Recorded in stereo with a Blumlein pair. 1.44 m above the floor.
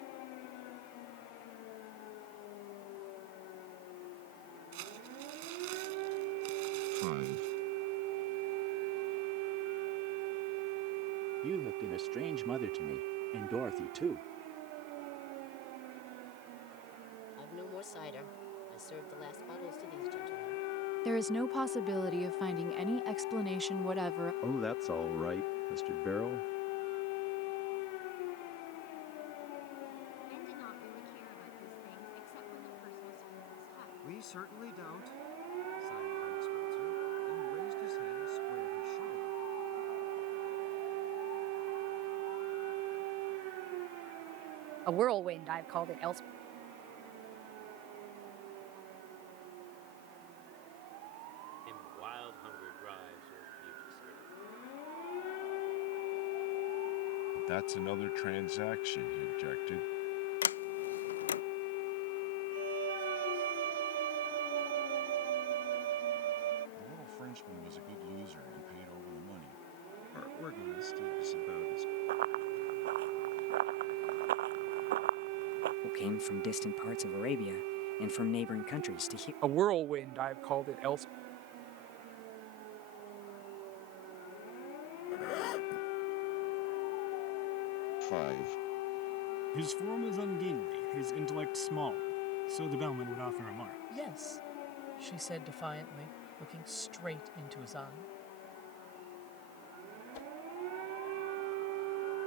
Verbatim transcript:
Five. You have been a strange mother to me, and Dorothy too. I've no more cider. I served the last bottles to these gentlemen. There is no possibility of finding any explanation whatever. Oh, that's all right, Mister Barrow. Men did not really care about these things, except when their personal spirit was touched. We certainly don't, sighed Frank Spencer, and raised his hand to square his shoulder. A whirlwind, I've called it elsewhere. That's another transaction, he objected. The little Frenchman was a good loser and paid over the money. Our organist is about as... Who came from distant parts of Arabia and from neighboring countries to hear... A whirlwind, I've called it elsewhere. Five. His form was ungainly, his intellect small, so the bellman would often remark. Yes, she said defiantly, looking straight into his eye.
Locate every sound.
4.7 s crumpling: 45° right
6.9 s a man speaking: 45° right
11.4 s a man speaking: 20° right
17.4 s a woman speaking: 30° left
21.1 s a woman speaking: 5° right
24.4 s a man speaking: 5° left
30.3 s a woman speaking: 50° left
34.0 s a man speaking: 35° left
44.9 s a woman speaking: 35° right
51.7 s a man speaking: 35° right
57.4 s a man speaking: 45° left
60.4 s a sliding door: 65° left
62.5 s a violin: 55° right
66.8 s a man speaking: 35° right
70.1 s a man speaking: 30° left
72.1 s running footsteps: 55° right
75.8 s a man speaking: 35° left
79.4 s a woman speaking: 35° right
85.1 s a zipper: 40° left
88.0 s a man speaking: 45° left
89.5 s a man speaking: 10° right
93.9 s a woman speaking: straight ahead
100.1 s a whoosh: 50° left